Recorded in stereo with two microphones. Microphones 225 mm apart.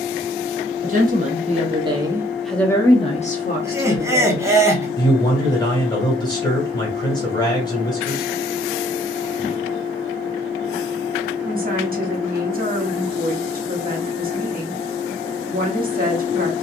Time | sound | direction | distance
0.8 | a woman speaking | 40° right (ahead or behind) | 1.3 m
3.6 | laughter | 10° right (ahead or behind) | 0.6 m
5.0 | a man speaking | 15° left (ahead or behind) | 1.8 m
11.4 | a woman speaking | 40° right (ahead or behind) | 1.1 m